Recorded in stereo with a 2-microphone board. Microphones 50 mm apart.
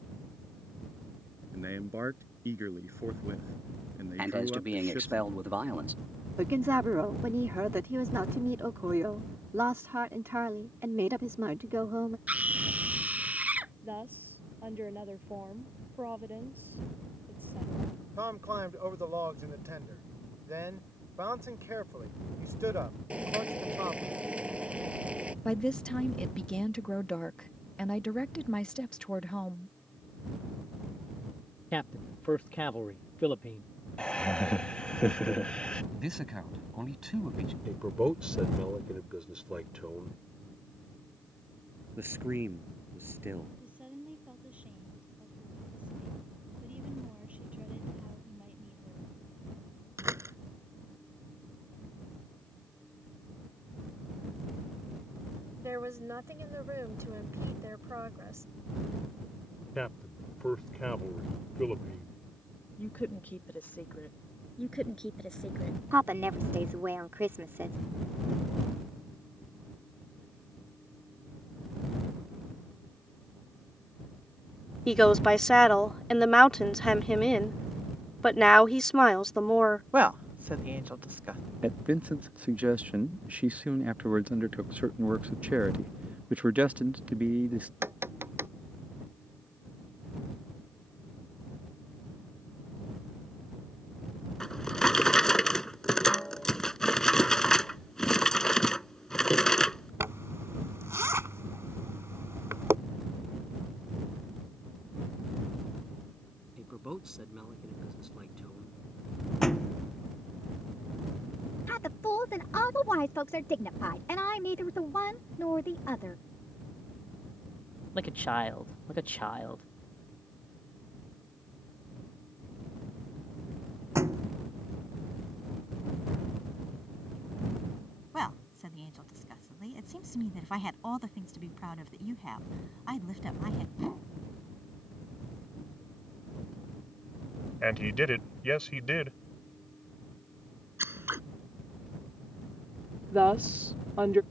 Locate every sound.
1.5 s a man speaking: 65° right (ahead or behind)
4.2 s a man speaking: 35° right (ahead or behind)
6.4 s a woman speaking: 60° right (ahead or behind)
12.3 s a scream: 30° right (ahead or behind)
13.8 s a woman speaking: 45° right (ahead or behind)
18.2 s a man speaking: 80° right
23.1 s boiling: 25° right (ahead or behind)
25.4 s a woman speaking: 15° left (ahead or behind)
31.7 s a man speaking: 35° left (ahead or behind)
34.0 s laughter: 25° left (ahead or behind)
35.9 s a man speaking: 10° right (ahead or behind)
37.6 s a man speaking: 15° right (ahead or behind)
42.0 s a man speaking: 50° right (ahead or behind)
43.6 s a woman speaking: 25° right (ahead or behind)
50.0 s a door slam: 75° right (ahead or behind)
55.6 s a woman speaking: 75° right (ahead or behind)
59.8 s a man speaking: 15° left (ahead or behind)
62.8 s a woman speaking: 35° left (ahead or behind)
64.6 s a woman speaking: 15° left (ahead or behind)
65.9 s a woman speaking: 50° right (ahead or behind)
74.9 s a woman speaking: 10° left (ahead or behind)
79.9 s a woman speaking: 35° right (ahead or behind)
81.6 s a man speaking: 30° right (ahead or behind)
87.8 s tapping: 55° right (ahead or behind)
94.4 s a drawer: 10° left (ahead or behind)
100.0 s a zipper: 65° right (ahead or behind)
106.6 s a man speaking: 10° right (ahead or behind)
109.4 s a thud: 10° left (ahead or behind)
111.7 s a woman speaking: 55° left (ahead or behind)
118.0 s a man speaking: 30° left (ahead or behind)
124.0 s a thud: 70° right (ahead or behind)
128.1 s a woman speaking: centre (ahead or behind)
133.7 s a whoosh: centre (ahead or behind)
137.6 s a man speaking: 15° left (ahead or behind)
140.8 s scissors: 60° right (ahead or behind)
143.1 s a woman speaking: 40° right (ahead or behind)